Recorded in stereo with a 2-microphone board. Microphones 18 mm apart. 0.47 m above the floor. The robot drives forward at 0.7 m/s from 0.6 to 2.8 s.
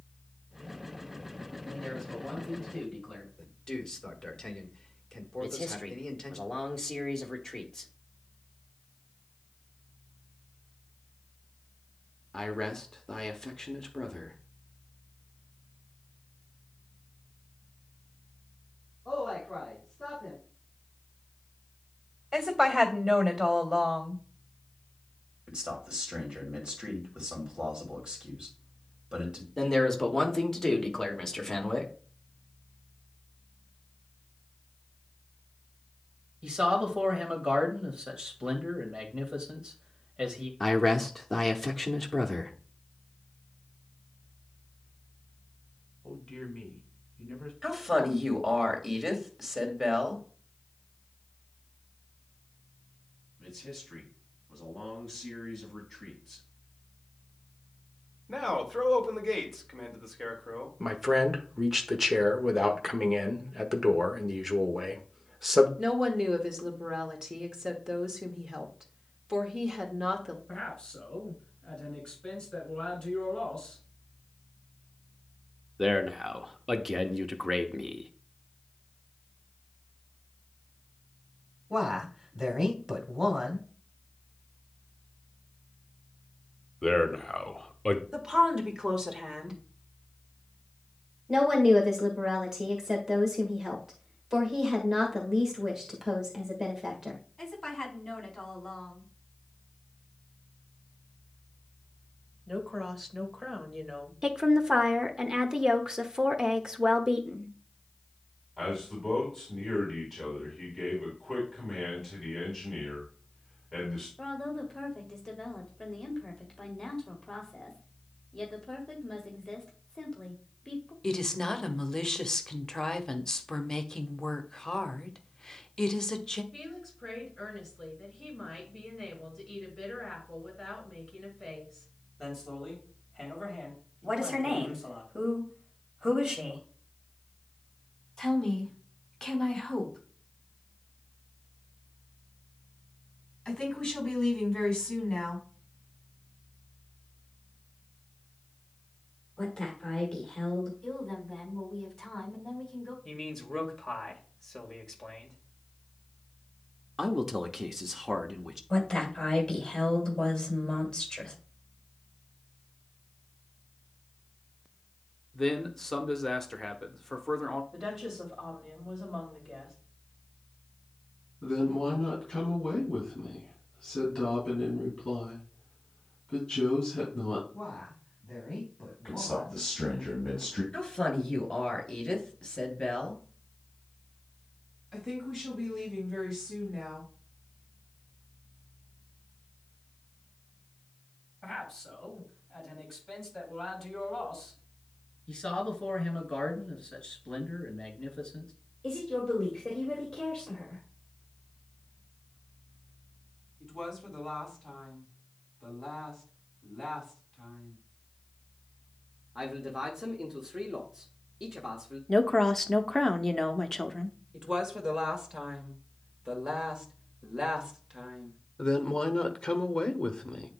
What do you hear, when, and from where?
1.6 s a man speaking: 20° left (ahead or behind), 3.5 m; by 3.3 s 15° left (ahead or behind), 4.5 m
3.4 s a man speaking: 25° left (ahead or behind), 1.7 m
5.4 s a man speaking: 20° left (ahead or behind), 1.6 m
12.3 s a man speaking: 25° left (ahead or behind), 1.0 m
19.1 s a man speaking: 15° left (ahead or behind), 4.5 m
22.3 s a woman speaking: 30° right (ahead or behind), 2.0 m
25.5 s a man speaking: 55° right (ahead or behind), 2.5 m
29.6 s a man speaking: 15° left (ahead or behind), 1.8 m
36.4 s a man speaking: 65° right (ahead or behind), 2 m
40.6 s a man speaking: 5° left (ahead or behind), 0.8 m
46.0 s a man speaking: 45° left (ahead or behind), 1.9 m
47.6 s a woman speaking: 20° right (ahead or behind), 1.8 m
53.4 s a man speaking: 10° left (ahead or behind), 3.5 m
58.3 s a man speaking: 5° right (ahead or behind), 1.9 m
60.8 s a man speaking: 15° right (ahead or behind), 1.1 m
65.8 s a woman speaking: 35° right (ahead or behind), 1.5 m
70.5 s a man speaking: 50° left (ahead or behind), 3 m
75.8 s a man speaking: 20° right (ahead or behind), 0.8 m
81.7 s a man speaking: 35° right (ahead or behind), 1.9 m
86.8 s a man speaking: 20° left (ahead or behind), 1.0 m
88.1 s a woman speaking: 40° right (ahead or behind), 1.7 m
91.3 s a woman speaking: 30° right (ahead or behind), 1.5 m
97.4 s a woman speaking: 20° left (ahead or behind), 3.5 m
102.5 s a woman speaking: 10° right (ahead or behind), 1.6 m
104.2 s a woman speaking: 40° right (ahead or behind), 1.0 m
108.6 s a man speaking: 5° right (ahead or behind), 3.5 m
114.2 s a woman speaking: 25° left (ahead or behind), 1.8 m
121.0 s a woman speaking: 25° left (ahead or behind), 0.9 m
126.5 s a woman speaking: 5° left (ahead or behind), 4 m
132.2 s a man speaking: 10° right (ahead or behind), 3 m
134.0 s a woman speaking: 40° right (ahead or behind), 2.5 m
138.2 s a woman speaking: 25° left (ahead or behind), 3.5 m
143.4 s a woman speaking: 40° left (ahead or behind), 4 m
149.4 s a woman speaking: 30° left (ahead or behind), 1.8 m
150.8 s a woman speaking: 25° left (ahead or behind), 4 m
153.1 s a man speaking: 10° left (ahead or behind), 2 m
157.0 s a man speaking: 25° right (ahead or behind), 0.9 m
158.7 s a woman speaking: 35° left (ahead or behind), 2.5 m
165.3 s a man speaking: 15° left (ahead or behind), 1.0 m
167.7 s a woman speaking: 20° right (ahead or behind), 3 m
171.4 s a woman speaking: 40° left (ahead or behind), 4.5 m
177.5 s a man speaking: 40° left (ahead or behind), 3.5 m
179.1 s a man speaking: 40° left (ahead or behind), 3.5 m
180.7 s a woman speaking: 50° left (ahead or behind), 3.5 m
184.9 s a woman speaking: 5° right (ahead or behind), 3 m
191.4 s a man speaking: 5° left (ahead or behind), 4.5 m
195.3 s a man speaking: 50° left (ahead or behind), 3 m
198.8 s a woman speaking: 25° left (ahead or behind), 2.5 m
203.6 s a woman speaking: 5° left (ahead or behind), 4 m
209.3 s a man speaking: 30° right (ahead or behind), 1.5 m
212.1 s a woman speaking: 15° left (ahead or behind), 0.7 m
214.3 s a woman speaking: 50° right (ahead or behind), 1.5 m
218.6 s a woman speaking: 45° left (ahead or behind), 1.1 m